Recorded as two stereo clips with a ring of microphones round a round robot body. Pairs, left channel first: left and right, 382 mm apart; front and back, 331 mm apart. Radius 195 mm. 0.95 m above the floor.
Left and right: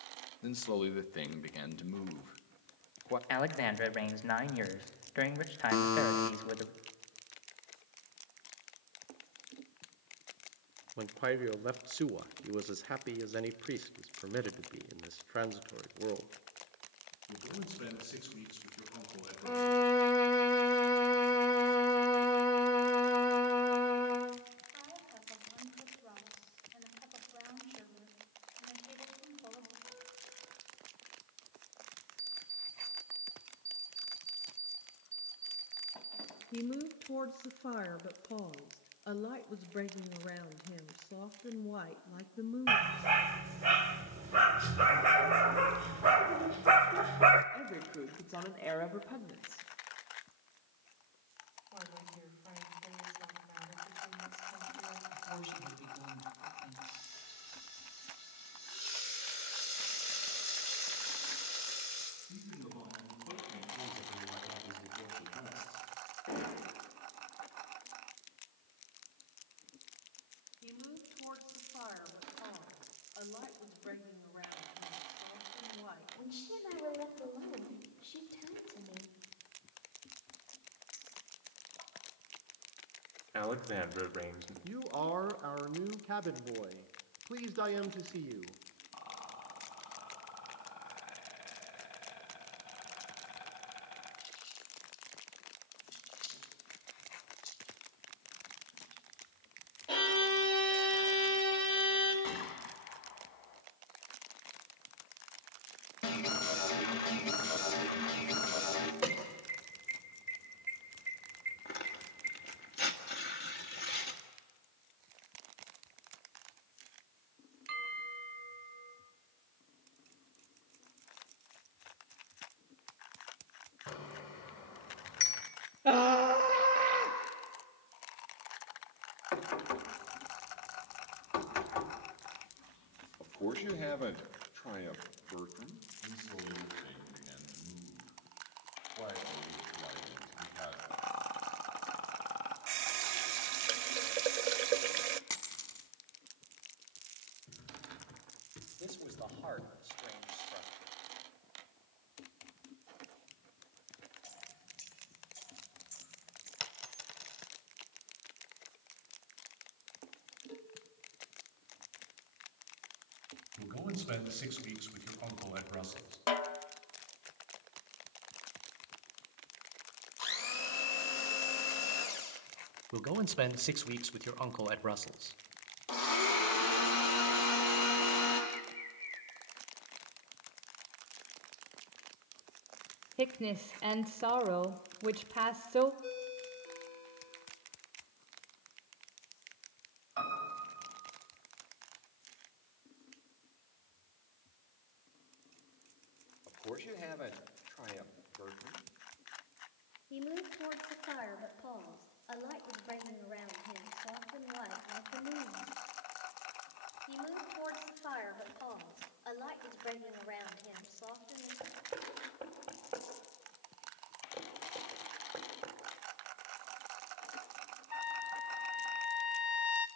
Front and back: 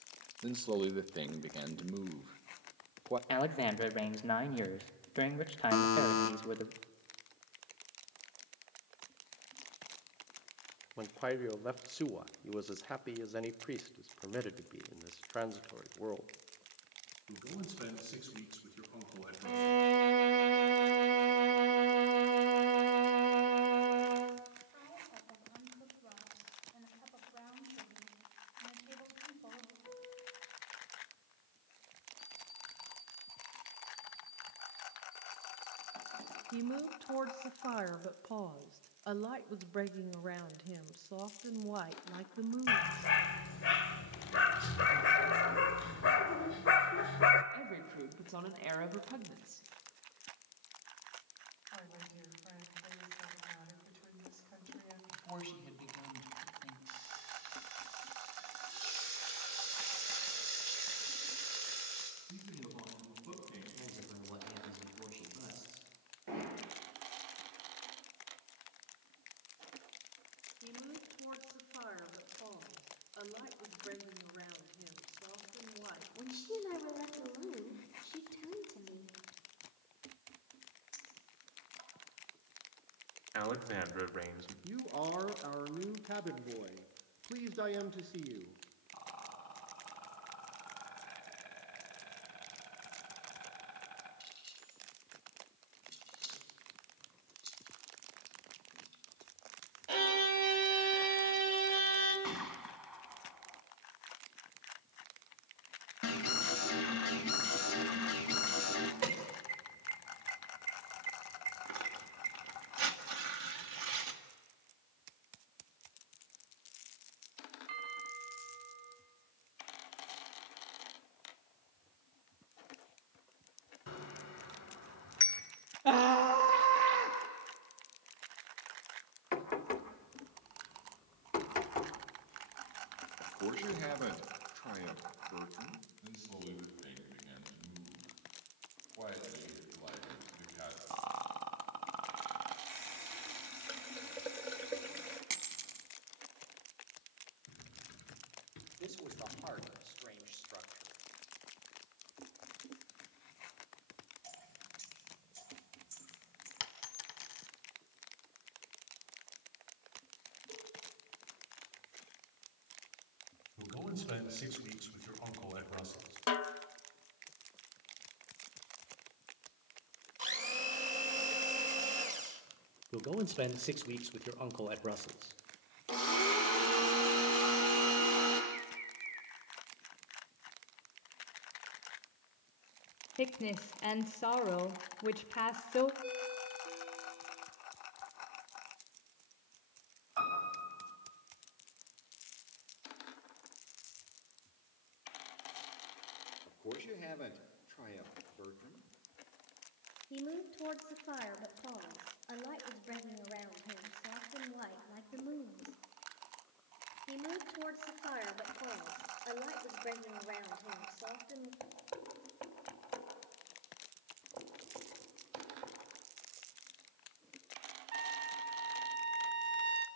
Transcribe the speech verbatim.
Then slowly the thing began to move. Alexandra reigns nine years, during which time the Pharisees would have... When Pyrio left Suwa, he was as happy as any priest is permitted to be in this transitory world. We'll go and spend six weeks with your uncle at He moved towards the fire, but paused. A light was breaking around him, soft and white, like the moon. Every prude puts on an air of repugnance. How was your fight for your between this country? Before she could get going to cooking. These are the quickly close up in the white lines and guilty premises. He moved towards the fire, but paused. A light was breaking around him, soft and white. When she and I were left alone, she turned to me. Alexandra reigns. You are our new cabin boy. Pleased I am to see you. Of course you haven't. Try a curtain. And slowly the thing began to move. Quietly it glided to the attic. This was the heart of the strange structure. You'll go and spend six weeks with your uncle at Brussels. We'll go and spend six weeks with your uncle at Brussels. Sickness and sorrow, which pass so... Of course you haven't. Try a curtain. He moved towards the fire, but paused. A light was breaking around him, soft and white, like the moon. He moved towards the fire, but paused. A light was breaking around him, soft and white.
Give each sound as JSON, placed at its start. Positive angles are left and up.
{"t": 0.4, "sound": "a man speaking", "azimuth_deg": 105, "distance_m": 1.0}
{"t": 3.3, "sound": "a man speaking", "azimuth_deg": 75, "distance_m": 1.4}
{"t": 5.7, "sound": "a buzzer", "azimuth_deg": 40, "distance_m": 0.6}
{"t": 11.0, "sound": "a man speaking", "azimuth_deg": -90, "distance_m": 0.6}
{"t": 17.3, "sound": "a man speaking", "azimuth_deg": 125, "distance_m": 9.5}
{"t": 19.4, "sound": "a violin", "azimuth_deg": 170, "distance_m": 1.4}
{"t": 24.7, "sound": "a woman speaking", "azimuth_deg": 180, "distance_m": 5.5}
{"t": 29.8, "sound": "a piano", "azimuth_deg": 150, "distance_m": 5.5}
{"t": 32.2, "sound": "an alarm clock", "azimuth_deg": 175, "distance_m": 3.0}
{"t": 36.5, "sound": "a woman speaking", "azimuth_deg": 155, "distance_m": 0.8}
{"t": 42.7, "sound": "a dog barking", "azimuth_deg": -30, "distance_m": 0.6}
{"t": 47.5, "sound": "a woman speaking", "azimuth_deg": 175, "distance_m": 1.4}
{"t": 51.7, "sound": "a woman speaking", "azimuth_deg": -170, "distance_m": 5.5}
{"t": 55.1, "sound": "a woman speaking", "azimuth_deg": 90, "distance_m": 5.5}
{"t": 56.9, "sound": "frying", "azimuth_deg": 165, "distance_m": 7.0}
{"t": 62.2, "sound": "a man speaking", "azimuth_deg": 140, "distance_m": 8.5}
{"t": 63.7, "sound": "a man speaking", "azimuth_deg": 165, "distance_m": 9.0}
{"t": 66.3, "sound": "hammering", "azimuth_deg": 150, "distance_m": 9.0}
{"t": 70.6, "sound": "a woman speaking", "azimuth_deg": 130, "distance_m": 3.0}
{"t": 76.2, "sound": "a woman speaking", "azimuth_deg": 80, "distance_m": 3.5}
{"t": 80.9, "sound": "a clink", "azimuth_deg": 120, "distance_m": 5.0}
{"t": 83.3, "sound": "a man speaking", "azimuth_deg": -165, "distance_m": 1.8}
{"t": 84.6, "sound": "a man speaking", "azimuth_deg": -130, "distance_m": 0.8}
{"t": 88.9, "sound": "a rattle", "azimuth_deg": 135, "distance_m": 8.0}
{"t": 94.2, "sound": "keys jangling", "azimuth_deg": 120, "distance_m": 4.5}
{"t": 99.9, "sound": "a violin", "azimuth_deg": 170, "distance_m": 5.5}
{"t": 102.2, "sound": "a gunshot", "azimuth_deg": 90, "distance_m": 2.0}
{"t": 106.0, "sound": "an alarm", "azimuth_deg": 50, "distance_m": 2.5}
{"t": 109.0, "sound": "an alarm", "azimuth_deg": -175, "distance_m": 5.0}
{"t": 111.7, "sound": "tearing paper", "azimuth_deg": 155, "distance_m": 2.0}
{"t": 117.7, "sound": "a bell", "azimuth_deg": -155, "distance_m": 5.5}
{"t": 123.9, "sound": "a bicycle bell", "azimuth_deg": 45, "distance_m": 2.5}
{"t": 125.8, "sound": "a scream", "azimuth_deg": -160, "distance_m": 1.7}
{"t": 129.3, "sound": "knocking", "azimuth_deg": 70, "distance_m": 2.0}
{"t": 133.2, "sound": "a man speaking", "azimuth_deg": 165, "distance_m": 1.9}
{"t": 136.0, "sound": "a man speaking", "azimuth_deg": 170, "distance_m": 7.5}
{"t": 140.9, "sound": "a rattle", "azimuth_deg": 150, "distance_m": 1.5}
{"t": 142.7, "sound": "a running tap", "azimuth_deg": -95, "distance_m": 0.6}
{"t": 145.3, "sound": "a dropped coin", "azimuth_deg": 160, "distance_m": 0.9}
{"t": 147.5, "sound": "cutlery clinking", "azimuth_deg": 30, "distance_m": 2.0}
{"t": 148.8, "sound": "a man speaking", "azimuth_deg": -150, "distance_m": 2.5}
{"t": 154.2, "sound": "dripping", "azimuth_deg": 155, "distance_m": 10.0}
{"t": 156.6, "sound": "a dropped coin", "azimuth_deg": 5, "distance_m": 1.0}
{"t": 160.5, "sound": "a cowbell", "azimuth_deg": 175, "distance_m": 3.0}
{"t": 163.6, "sound": "a man speaking", "azimuth_deg": -150, "distance_m": 4.5}
{"t": 166.3, "sound": "a snare drum", "azimuth_deg": 50, "distance_m": 1.0}
{"t": 170.2, "sound": "a blender", "azimuth_deg": 110, "distance_m": 2.0}
{"t": 172.9, "sound": "a man speaking", "azimuth_deg": -115, "distance_m": 0.9}
{"t": 175.9, "sound": "a blender", "azimuth_deg": 130, "distance_m": 5.5}
{"t": 178.5, "sound": "a bird", "azimuth_deg": 150, "distance_m": 9.0}
{"t": 183.2, "sound": "a woman speaking", "azimuth_deg": -35, "distance_m": 0.6}
{"t": 186.0, "sound": "a ringtone", "azimuth_deg": 115, "distance_m": 7.5}
{"t": 190.2, "sound": "a piano", "azimuth_deg": -155, "distance_m": 8.0}
{"t": 196.5, "sound": "a man speaking", "azimuth_deg": 70, "distance_m": 3.0}
{"t": 200.1, "sound": "a woman speaking", "azimuth_deg": 65, "distance_m": 2.5}
{"t": 207.1, "sound": "a woman speaking", "azimuth_deg": 115, "distance_m": 3.0}
{"t": 211.6, "sound": "knocking", "azimuth_deg": -165, "distance_m": 4.0}
{"t": 217.9, "sound": "a trumpet", "azimuth_deg": 145, "distance_m": 2.0}